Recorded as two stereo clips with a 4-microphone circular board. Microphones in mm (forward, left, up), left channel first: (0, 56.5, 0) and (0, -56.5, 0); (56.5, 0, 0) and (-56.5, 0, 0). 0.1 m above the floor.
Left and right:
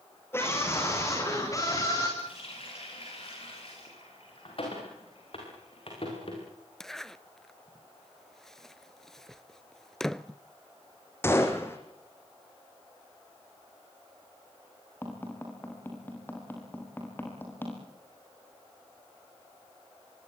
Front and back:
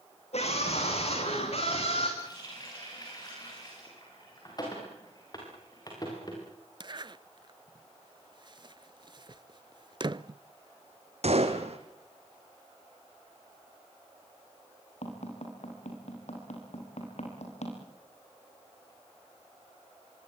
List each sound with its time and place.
0.3 s a scream: 20° left, 5.5 m; by 2.1 s 30° left, 7.5 m
2.2 s a running tap: 55° left, 9 m
6.8 s a zipper: 175° left, 0.6 m
11.2 s a gunshot: 160° left, 2.5 m
15.0 s tapping: 20° left, 8 m